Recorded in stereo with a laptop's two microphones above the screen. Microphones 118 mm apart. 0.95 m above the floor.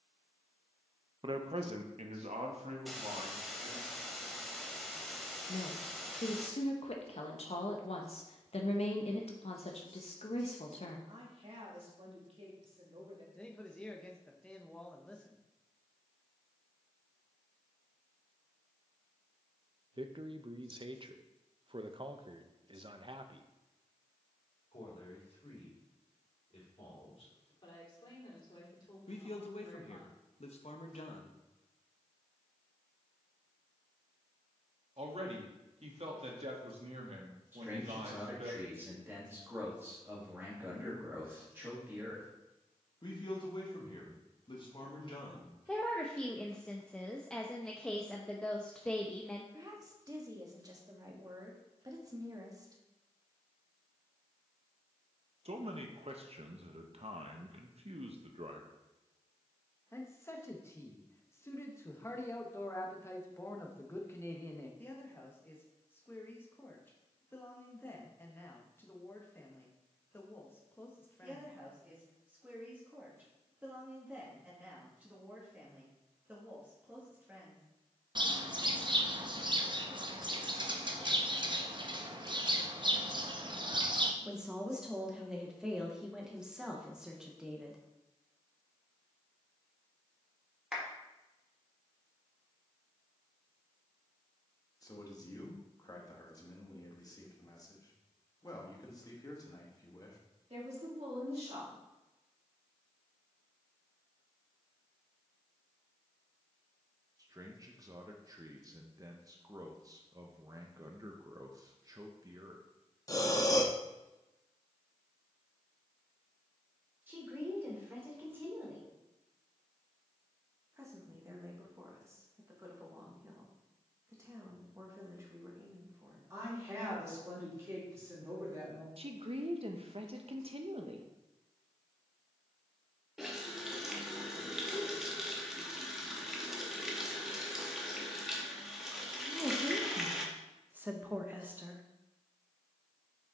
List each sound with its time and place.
1.2 s a man speaking: 40° right (ahead or behind), 0.6 m; by 3.9 s 80° right, 1.9 m
2.9 s a hiss: centre (ahead or behind), 1.2 m
5.5 s a woman speaking: 60° left (ahead or behind), 0.7 m
11.1 s a woman speaking: 50° right (ahead or behind), 1.3 m
13.3 s a man speaking: 10° left (ahead or behind), 0.6 m
20.0 s a man speaking: 45° right (ahead or behind), 0.5 m
24.7 s a man speaking: 50° left (ahead or behind), 3 m
27.6 s a woman speaking: 40° left (ahead or behind), 3 m
29.1 s a man speaking: 65° left (ahead or behind), 0.9 m
35.0 s a man speaking: 60° right (ahead or behind), 1.2 m
37.5 s a man speaking: 20° right (ahead or behind), 1.8 m
43.0 s a man speaking: 45° left (ahead or behind), 1.4 m
45.7 s a woman speaking: 5° left (ahead or behind), 0.7 m
49.5 s a woman speaking: 30° right (ahead or behind), 1.4 m
55.5 s a man speaking: 55° right (ahead or behind), 0.7 m
59.9 s a man speaking: 20° left (ahead or behind), 1.2 m
64.8 s a woman speaking: 20° left (ahead or behind), 1.2 m
71.2 s a woman speaking: 15° right (ahead or behind), 1.8 m
78.2 s a bird: 40° right (ahead or behind), 0.7 m
84.2 s a woman speaking: 5° right (ahead or behind), 0.8 m
90.7 s a clap: 5° right (ahead or behind), 1.5 m
94.8 s a man speaking: 30° left (ahead or behind), 1.1 m
100.5 s a woman speaking: 60° right (ahead or behind), 1.6 m
107.2 s a man speaking: 30° right (ahead or behind), 0.5 m
113.1 s breathing: 30° left (ahead or behind), 0.6 m
117.1 s a woman speaking: 20° right (ahead or behind), 2.5 m
120.8 s a woman speaking: 25° right (ahead or behind), 1.2 m
126.3 s a woman speaking: 25° right (ahead or behind), 2 m
129.0 s a woman speaking: 55° right (ahead or behind), 0.7 m
133.2 s a running tap: 5° right (ahead or behind), 0.8 m
139.3 s a woman speaking: 15° right (ahead or behind), 0.5 m